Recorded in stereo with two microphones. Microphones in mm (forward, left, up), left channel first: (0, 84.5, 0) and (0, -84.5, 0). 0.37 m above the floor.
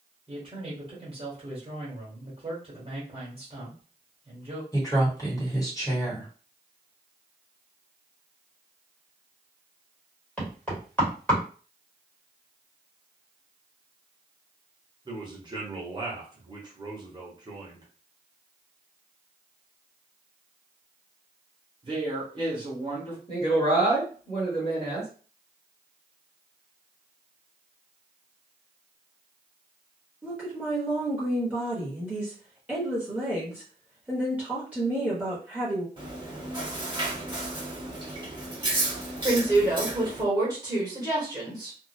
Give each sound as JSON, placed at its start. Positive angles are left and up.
{"t": 0.3, "sound": "a man speaking", "side_deg": -35, "distance_m": 1.1}
{"t": 4.7, "sound": "a woman speaking", "side_deg": 20, "distance_m": 1.4}
{"t": 10.4, "sound": "knocking", "side_deg": 5, "distance_m": 1.3}
{"t": 15.1, "sound": "a man speaking", "side_deg": -25, "distance_m": 0.9}
{"t": 21.8, "sound": "a woman speaking", "side_deg": -30, "distance_m": 1.6}
{"t": 23.3, "sound": "a woman speaking", "side_deg": 35, "distance_m": 1.0}
{"t": 30.2, "sound": "a woman speaking", "side_deg": -10, "distance_m": 0.8}
{"t": 36.0, "sound": "chewing", "side_deg": -25, "distance_m": 1.2}
{"t": 39.2, "sound": "a woman speaking", "side_deg": -20, "distance_m": 0.9}